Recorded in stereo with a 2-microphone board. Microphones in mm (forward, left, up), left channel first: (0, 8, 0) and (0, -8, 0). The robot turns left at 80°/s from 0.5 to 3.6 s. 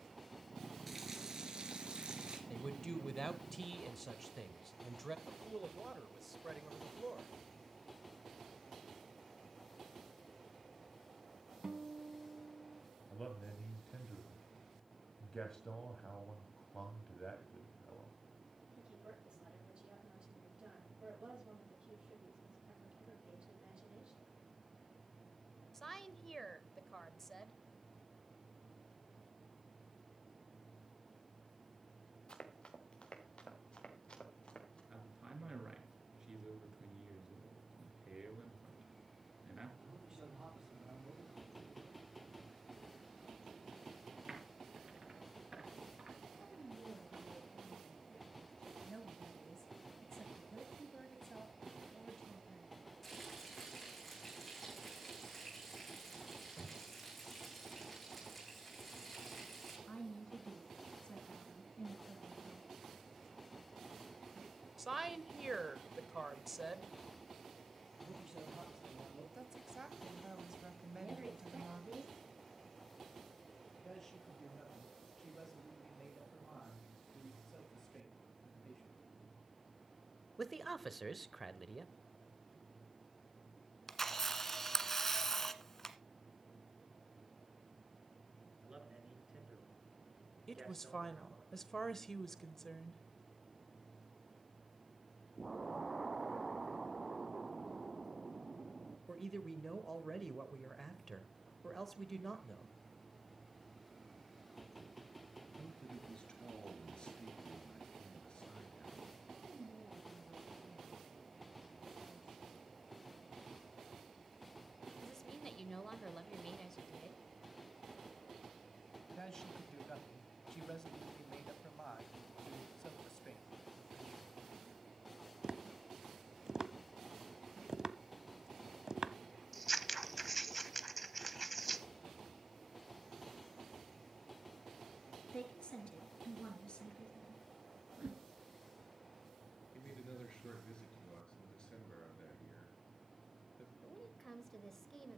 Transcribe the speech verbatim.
They would do without tea and such things, and dreamt a pool of water was spreading over the floor. I love Nadine tenderly. Gaston, how one clung to that good fellow. Vicky worked this letter, but she ought not to have done, for it was one of the few tributes Miss Pembroke ever paid to imagination. Sign here, the card said. At the time I write, she is over twenty years old, pale and white, and I Sign here, the card said. That's exactly how it's recommended to the Marvel. Because she could do nothing, she resolutely made up her mind to self-escape with the bishop. With the officers, cried Lydia. I love Nanny tenderly. It was final, as far as he was concerned. Or either we know already what we are after, or else we do not know. Think that it was tall and stately when I came beside her. Does this mean that you no longer love your maid as you did? But as she could do nothing, she resolutely made up her mind to self-escape. They consented, and one was sent with them. He made another short visit to us in December of that year. But when it comes to this scheme of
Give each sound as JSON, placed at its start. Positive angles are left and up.
{"t": 0.9, "sound": "a running tap", "azimuth_deg": 5, "distance_m": 3.5}
{"t": 2.5, "sound": "a man speaking", "side_deg": 25, "distance_m": 1.0}
{"t": 5.3, "sound": "a man speaking", "side_deg": -5, "distance_m": 0.9}
{"t": 11.6, "sound": "a guitar", "side_deg": -45, "distance_m": 1.1}
{"t": 13.1, "sound": "a man speaking", "side_deg": 25, "distance_m": 2.0}
{"t": 18.8, "sound": "a woman speaking", "side_deg": -80, "distance_m": 9.5}
{"t": 25.7, "sound": "a woman speaking", "side_deg": 15, "distance_m": 0.9}
{"t": 32.3, "sound": "running footsteps", "side_deg": 60, "distance_m": 2.5}
{"t": 34.9, "sound": "a man speaking", "side_deg": -35, "distance_m": 4.5}
{"t": 39.8, "sound": "a man speaking", "side_deg": -50, "distance_m": 8.0}
{"t": 44.3, "sound": "typing on a keyboard", "side_deg": -45, "distance_m": 6.0}
{"t": 46.3, "sound": "a woman speaking", "side_deg": 40, "distance_m": 5.5}
{"t": 48.9, "sound": "a woman speaking", "side_deg": 30, "distance_m": 1.9}
{"t": 53.0, "sound": "frying", "side_deg": 5, "distance_m": 9.5}
{"t": 59.9, "sound": "a woman speaking", "side_deg": 70, "distance_m": 2.5}
{"t": 64.8, "sound": "a woman speaking", "side_deg": -15, "distance_m": 0.9}
{"t": 68.0, "sound": "a man speaking", "side_deg": -35, "distance_m": 6.5}
{"t": 69.3, "sound": "a woman speaking", "side_deg": -35, "distance_m": 1.5}
{"t": 71.0, "sound": "a woman speaking", "side_deg": -55, "distance_m": 5.5}
{"t": 73.8, "sound": "a man speaking", "side_deg": 10, "distance_m": 7.5}
{"t": 80.4, "sound": "a man speaking", "side_deg": 0, "distance_m": 0.8}
{"t": 83.9, "sound": "a camera shutter", "side_deg": 15, "distance_m": 1.2}
{"t": 88.6, "sound": "a man speaking", "side_deg": -45, "distance_m": 5.0}
{"t": 90.5, "sound": "a woman speaking", "side_deg": 20, "distance_m": 1.1}
{"t": 95.4, "sound": "an explosion", "side_deg": -5, "distance_m": 0.6}
{"t": 99.1, "sound": "a man speaking", "side_deg": 10, "distance_m": 1.3}
{"t": 105.6, "sound": "a man speaking", "side_deg": 60, "distance_m": 5.0}
{"t": 109.3, "sound": "a woman speaking", "side_deg": -75, "distance_m": 6.5}
{"t": 115.0, "sound": "a woman speaking", "side_deg": 20, "distance_m": 1.2}
{"t": 119.1, "sound": "a man speaking", "side_deg": 35, "distance_m": 1.7}
{"t": 125.4, "sound": "tapping", "side_deg": -45, "distance_m": 0.6}
{"t": 129.5, "sound": "scissors", "side_deg": 10, "distance_m": 0.8}
{"t": 135.3, "sound": "a woman speaking", "side_deg": 80, "distance_m": 4.5}
{"t": 138.0, "sound": "a whoosh", "side_deg": -70, "distance_m": 0.9}
{"t": 139.7, "sound": "a man speaking", "side_deg": 55, "distance_m": 6.0}
{"t": 143.8, "sound": "a woman speaking", "side_deg": 20, "distance_m": 1.5}